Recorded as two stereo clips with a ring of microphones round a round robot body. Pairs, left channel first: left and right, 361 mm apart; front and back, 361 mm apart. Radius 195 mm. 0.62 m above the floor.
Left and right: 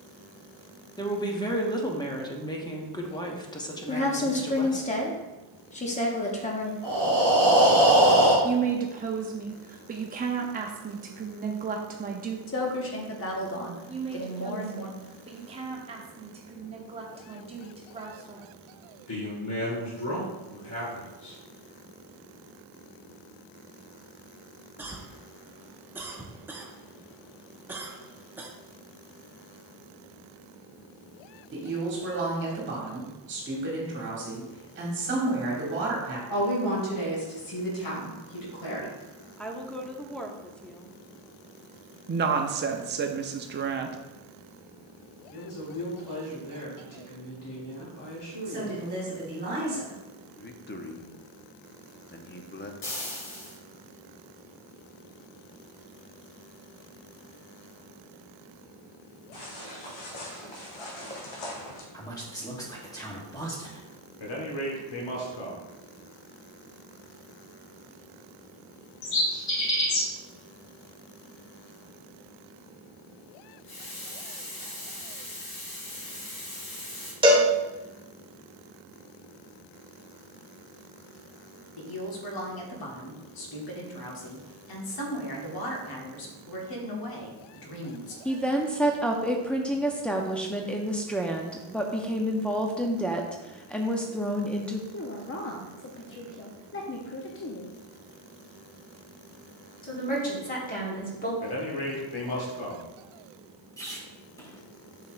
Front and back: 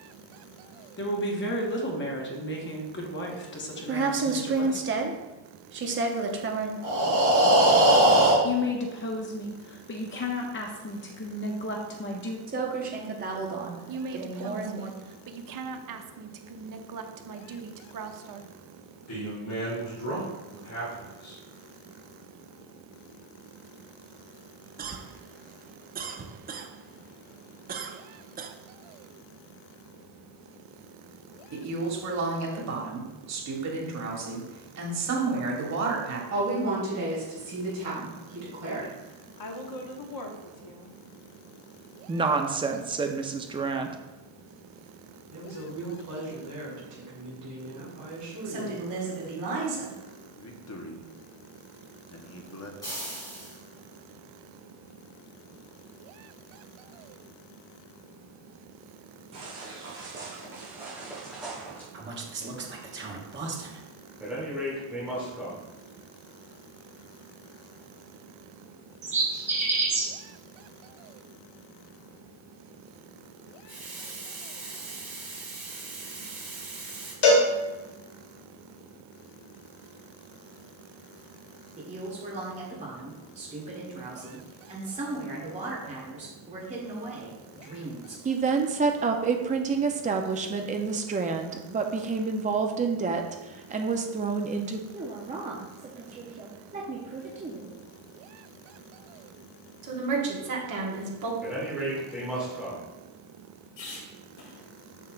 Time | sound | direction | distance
1.0 | a woman speaking | 20° left | 1.0 m
3.9 | a woman speaking | 150° left | 0.8 m
6.8 | breathing | 170° left | 3.5 m
8.4 | a woman speaking | 35° right | 0.6 m
12.5 | a woman speaking | 125° left | 1.0 m
13.9 | a woman speaking | 160° right | 0.8 m
19.1 | a man speaking | 50° left | 2.5 m
24.8 | a cough | 165° right | 0.6 m
31.5 | a woman speaking | 145° right | 1.9 m
36.3 | a woman speaking | 130° left | 3 m
39.4 | a woman speaking | 5° left | 1.0 m
42.1 | a woman speaking | 115° right | 0.6 m
45.3 | a woman speaking | 130° left | 2.5 m
48.5 | a woman speaking | 155° right | 2.5 m
50.4 | a man speaking | 35° left | 0.8 m
52.8 | frying | 80° left | 3 m
59.3 | footsteps | 130° left | 2.5 m
61.9 | a man speaking | 160° left | 1.3 m
64.2 | a man speaking | 95° left | 1.4 m
69.0 | a bird | 105° left | 2 m
73.6 | a running tap | 100° left | 2.5 m
77.2 | a cowbell | 15° right | 1.6 m
81.8 | a woman speaking | 110° left | 1.6 m
88.2 | a woman speaking | 170° left | 0.5 m
94.9 | a woman speaking | 120° left | 0.7 m
99.8 | a woman speaking | 155° left | 1.7 m
101.4 | a man speaking | 95° left | 2 m
103.8 | a squeak | 10° left | 2 m